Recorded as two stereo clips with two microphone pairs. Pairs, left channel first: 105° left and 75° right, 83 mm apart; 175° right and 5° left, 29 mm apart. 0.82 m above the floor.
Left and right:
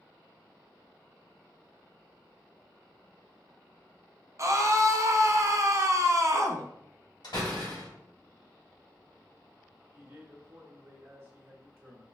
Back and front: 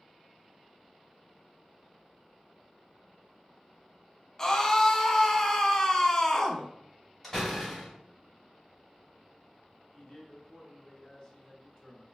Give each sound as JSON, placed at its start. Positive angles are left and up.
{"t": 4.4, "sound": "a scream", "azimuth_deg": -110, "distance_m": 0.5}
{"t": 7.2, "sound": "a door slam", "azimuth_deg": 110, "distance_m": 1.7}
{"t": 9.9, "sound": "a man speaking", "azimuth_deg": -125, "distance_m": 1.2}